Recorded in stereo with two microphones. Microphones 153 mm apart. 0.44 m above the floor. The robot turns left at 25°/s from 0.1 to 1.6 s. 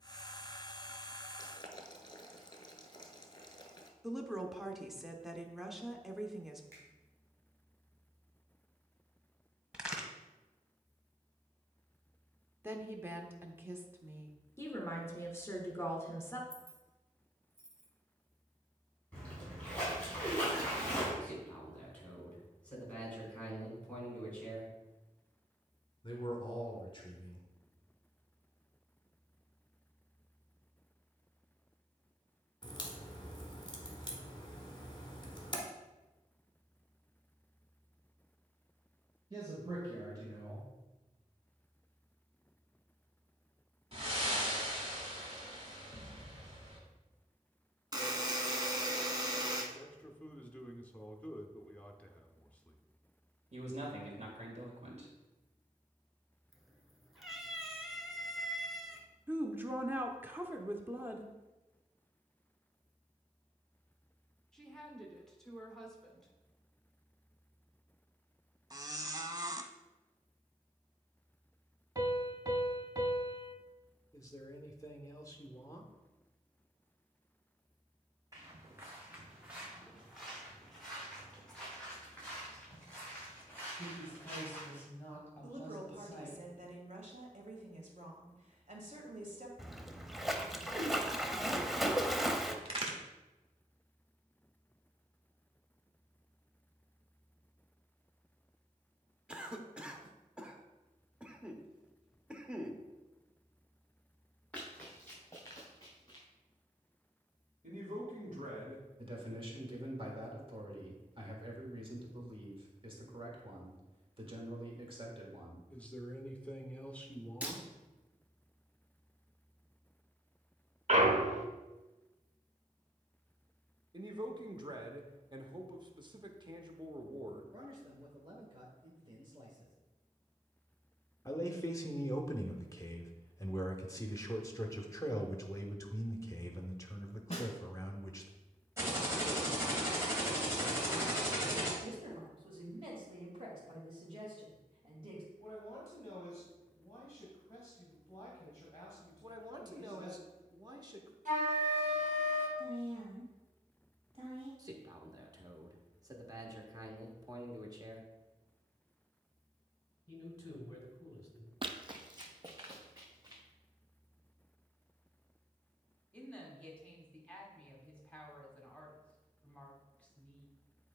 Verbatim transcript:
The Liberal Party said that in Russia everything is Then he bent and kissed me. He reminds me of Sir de Gaulle himself. Sit down there, Toad, said the Badger kindly, pointing to a chair. They were all retreating. He has a brickyard, you know. Extra food is doing us all good, but we ought to have more sleep. He was nothing if not grandiloquent. Tube drawn out, covered with blood. She handed it to her husband. Is there anything else you want? The Liberal Party said that in Russia everything is wrong, and certainly step. In evoking dread, the definition given by that authority, I have every reason to believe, is the correct one, the generally accepted one. Is there anything else you want? In evoking dread and hope of specific tangible reward, garnish them with a lemon cut in thin slices. I lay facing the opening of the cave, and where I could see the short stretch of trail which lay between the cave and the turn of the cliff around which... Mister Holmes was immensely impressed by this suggestion, and Diggs... What I want to know is, why should Cresty the Flycatcher ask you to... What I want to know is, why should... Diane. Diane. Sit down there, Toad, said the Badger kindly, pointing to a chair. He knew, too, where the coolest... In them, he attains the acme of his power as an artist, remarks me.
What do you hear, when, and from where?
1.4 s boiling: 25° left (ahead or behind), 1.0 m; by 3.9 s 30° left (ahead or behind), 1.0 m
4.0 s a woman speaking: centre (ahead or behind), 0.7 m
6.7 s a finger snap: 20° left (ahead or behind), 3 m
9.7 s a crack: 5° right (ahead or behind), 1.2 m
12.6 s a woman speaking: 15° right (ahead or behind), 0.8 m
14.6 s a woman speaking: 20° left (ahead or behind), 1.1 m
16.5 s keys jangling: 70° right (ahead or behind), 1.6 m
19.1 s a splash: 10° left (ahead or behind), 3.5 m
21.2 s a man speaking: 10° left (ahead or behind), 3.5 m
26.0 s a man speaking: 35° left (ahead or behind), 1.2 m
32.6 s a crack: 35° left (ahead or behind), 1.3 m
39.3 s a man speaking: 25° right (ahead or behind), 2 m
43.9 s breathing: 45° right (ahead or behind), 1.9 m
47.9 s a buzzer: 30° right (ahead or behind), 1.3 m
49.7 s a man speaking: 10° left (ahead or behind), 0.8 m
53.5 s a man speaking: 50° right (ahead or behind), 2 m
56.5 s a cat meowing: centre (ahead or behind), 1.0 m
59.3 s a woman speaking: 15° right (ahead or behind), 0.7 m
64.5 s a woman speaking: 5° left (ahead or behind), 1.4 m
68.7 s a squeak: 30° right (ahead or behind), 0.6 m
72.0 s a piano: 25° right (ahead or behind), 0.7 m
74.1 s a man speaking: 25° left (ahead or behind), 0.8 m
78.3 s footsteps: 25° right (ahead or behind), 1.6 m; by 84.8 s 15° left (ahead or behind), 6.5 m
83.8 s a woman speaking: 15° left (ahead or behind), 3 m
85.4 s a woman speaking: 60° right (ahead or behind), 1.8 m
89.6 s a splash: centre (ahead or behind), 0.7 m
92.7 s a crack: 40° right (ahead or behind), 1.2 m
99.3 s a cough: 5° right (ahead or behind), 0.9 m
104.5 s running footsteps: 10° left (ahead or behind), 2.5 m; by 106.2 s 30° left (ahead or behind), 3 m
107.6 s a man speaking: 65° right (ahead or behind), 2 m
109.0 s a man speaking: 40° right (ahead or behind), 1.5 m
115.7 s a man speaking: 10° left (ahead or behind), 1.0 m
117.4 s breaking glass: 10° right (ahead or behind), 1.8 m
120.9 s a clunk: 50° right (ahead or behind), 0.7 m
123.9 s a man speaking: 30° right (ahead or behind), 0.8 m
127.5 s a man speaking: 30° right (ahead or behind), 1.1 m
131.2 s a man speaking: 25° left (ahead or behind), 0.8 m
137.3 s a snare drum: 45° left (ahead or behind), 1.0 m
138.8 s typing on a keyboard: 20° right (ahead or behind), 2.5 m
141.8 s a woman speaking: 45° right (ahead or behind), 1.7 m
145.4 s a man speaking: 25° left (ahead or behind), 2 m
149.2 s a man speaking: 30° right (ahead or behind), 1.0 m
151.2 s a flute: 70° right (ahead or behind), 2 m
152.6 s a woman speaking: 40° right (ahead or behind), 2.5 m
154.6 s a man speaking: 25° right (ahead or behind), 1.0 m
160.1 s a man speaking: 25° left (ahead or behind), 2 m
161.6 s running footsteps: 40° right (ahead or behind), 0.6 m; by 163.4 s 25° right (ahead or behind), 3 m
166.1 s a woman speaking: 10° left (ahead or behind), 1.3 m